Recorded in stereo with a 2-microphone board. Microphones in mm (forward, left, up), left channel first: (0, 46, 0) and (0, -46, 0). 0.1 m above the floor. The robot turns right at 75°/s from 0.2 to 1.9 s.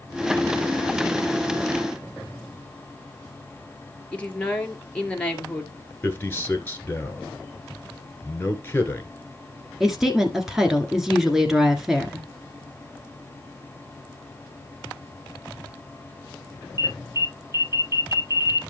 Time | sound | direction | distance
4.1 | a woman speaking | 10° left (ahead or behind) | 1.6 m
6.0 | a man speaking | 25° left (ahead or behind) | 1.3 m
9.8 | a woman speaking | 5° right (ahead or behind) | 1.2 m
16.8 | an alarm | 35° right (ahead or behind) | 3.5 m